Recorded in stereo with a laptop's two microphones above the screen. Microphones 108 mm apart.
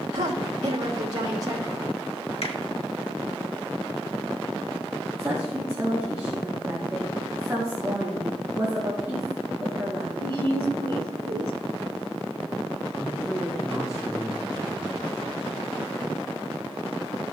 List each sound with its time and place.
0.1 s a woman speaking: 75° right (ahead or behind), 1.9 m
2.4 s a finger snap: 70° left (ahead or behind), 1.5 m
5.2 s a woman speaking: 25° right (ahead or behind), 1.7 m
10.2 s a woman speaking: 60° right (ahead or behind), 1.7 m
13.0 s a man speaking: 5° right (ahead or behind), 1.7 m